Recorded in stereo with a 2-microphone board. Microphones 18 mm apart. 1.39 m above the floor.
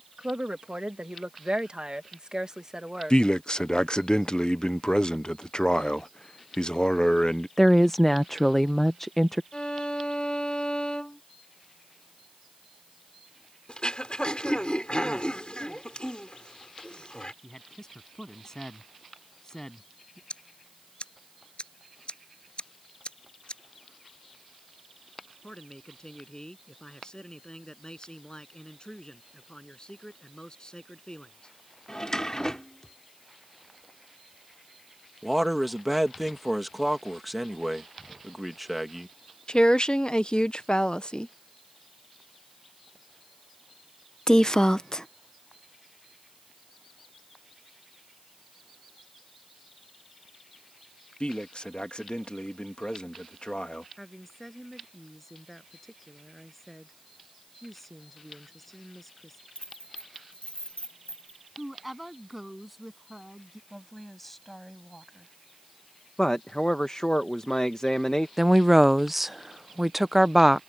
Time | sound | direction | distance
0.2 | a woman speaking | 75° right (ahead or behind) | ?
3.1 | a man speaking | 50° left (ahead or behind) | ?
7.6 | a woman speaking | 20° left (ahead or behind) | ?
9.5 | a violin | 65° left (ahead or behind) | ?
13.7 | throat clearing | 65° left (ahead or behind) | ?
17.4 | a man speaking | 35° left (ahead or behind) | ?
20.3 | ticking | 80° left | ?
25.4 | a man speaking | 50° left (ahead or behind) | ?
31.9 | a drawer | 40° left (ahead or behind) | ?
35.2 | a man speaking | centre (ahead or behind) | ?
39.5 | a woman speaking | 55° left (ahead or behind) | ?
44.3 | a woman speaking | 45° left (ahead or behind) | ?
51.2 | a man speaking | 80° left | ?
54.0 | a woman speaking | 15° left (ahead or behind) | ?
59.5 | keys jangling | 80° left | ?
61.6 | a woman speaking | 5° right (ahead or behind) | ?
63.7 | a woman speaking | 15° left (ahead or behind) | ?
66.2 | a man speaking | 45° left (ahead or behind) | ?
68.4 | a woman speaking | 10° right (ahead or behind) | ?